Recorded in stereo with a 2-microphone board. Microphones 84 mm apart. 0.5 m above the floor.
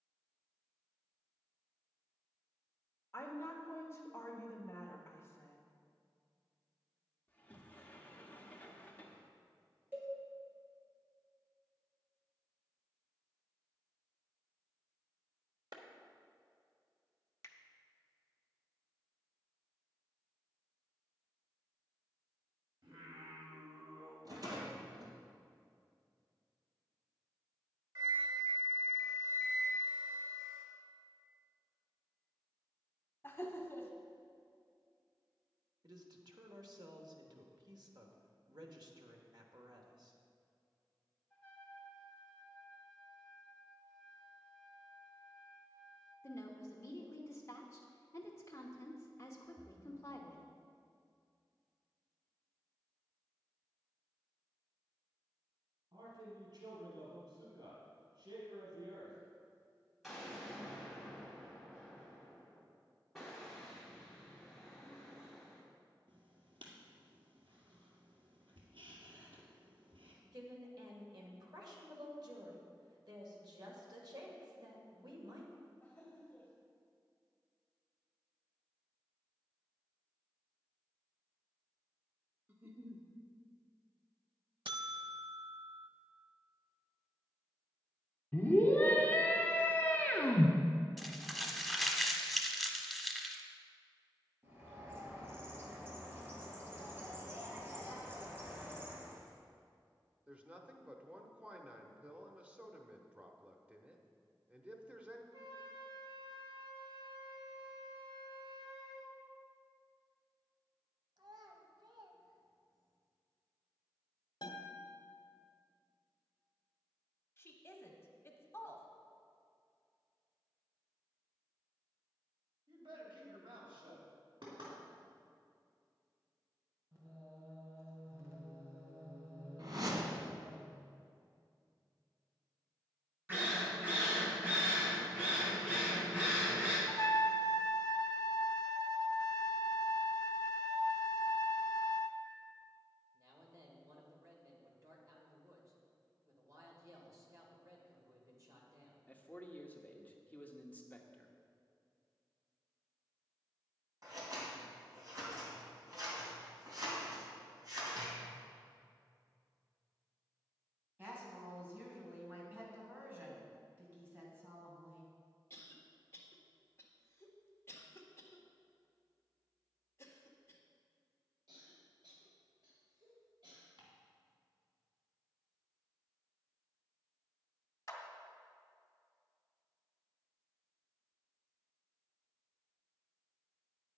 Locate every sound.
3.1 s a woman speaking: 30° left (ahead or behind), 1.6 m
7.3 s a sliding door: 20° left (ahead or behind), 1.1 m
9.9 s a cowbell: 20° right (ahead or behind), 4 m
15.7 s a clap: 60° right (ahead or behind), 1.3 m
17.4 s a finger snap: 35° left (ahead or behind), 0.9 m
22.8 s singing: 70° right (ahead or behind), 2.5 m
24.2 s a rattle: 50° right (ahead or behind), 2.5 m
27.9 s a flute: 55° right (ahead or behind), 2 m
33.2 s laughter: 30° left (ahead or behind), 1.2 m
35.8 s a man speaking: 55° right (ahead or behind), 1.2 m
41.3 s a trumpet: 15° left (ahead or behind), 1.5 m
46.2 s a woman speaking: 35° left (ahead or behind), 1.0 m
49.6 s a splash: 85° right, 4 m
55.9 s a man speaking: 60° right (ahead or behind), 4 m
60.0 s an explosion: centre (ahead or behind), 3.5 m
66.1 s writing: 80° right, 2.0 m
70.2 s a woman speaking: 55° right (ahead or behind), 2 m
75.8 s laughter: 20° left (ahead or behind), 2.5 m
82.5 s a giggle: 25° right (ahead or behind), 1.1 m
84.7 s a buzzer: 75° right (ahead or behind), 0.6 m
88.3 s a scream: 20° left (ahead or behind), 1.1 m
91.0 s crumpling: centre (ahead or behind), 1.1 m
94.4 s a bird: 25° right (ahead or behind), 2 m
100.3 s a man speaking: 15° right (ahead or behind), 0.9 m
105.3 s a flute: 75° right (ahead or behind), 3.5 m
111.2 s a child speaking: 60° right (ahead or behind), 1.5 m
114.4 s a guitar: 70° left (ahead or behind), 1.6 m
117.4 s a woman speaking: 30° left (ahead or behind), 1.2 m
122.7 s a man speaking: 70° right (ahead or behind), 3 m
124.4 s knocking: 80° right, 3 m
126.9 s singing: 35° right (ahead or behind), 2.5 m
129.6 s a whoosh: 55° right (ahead or behind), 1.6 m
133.3 s a drill: 25° right (ahead or behind), 4 m
136.9 s a trumpet: 45° left (ahead or behind), 0.5 m
143.1 s a man speaking: 40° right (ahead or behind), 2 m
149.1 s a man speaking: 20° left (ahead or behind), 0.9 m
154.0 s scissors: 50° right (ahead or behind), 3 m
161.0 s a woman speaking: 25° right (ahead or behind), 3 m
165.5 s a cough: 30° left (ahead or behind), 1.6 m
171.5 s a cough: 60° right (ahead or behind), 2.5 m
173.8 s ticking: 75° right (ahead or behind), 2.5 m
177.9 s a clap: 35° left (ahead or behind), 2 m